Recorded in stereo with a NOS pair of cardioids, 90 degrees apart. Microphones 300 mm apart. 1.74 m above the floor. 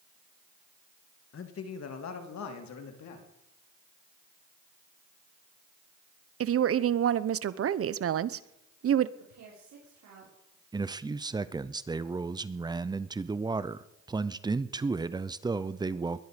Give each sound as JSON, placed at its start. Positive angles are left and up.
{"t": 1.3, "sound": "a man speaking", "azimuth_deg": 45, "distance_m": 2.0}
{"t": 6.4, "sound": "a woman speaking", "azimuth_deg": -50, "distance_m": 1.0}
{"t": 9.2, "sound": "a woman speaking", "azimuth_deg": -65, "distance_m": 5.5}
{"t": 10.7, "sound": "a man speaking", "azimuth_deg": -15, "distance_m": 0.7}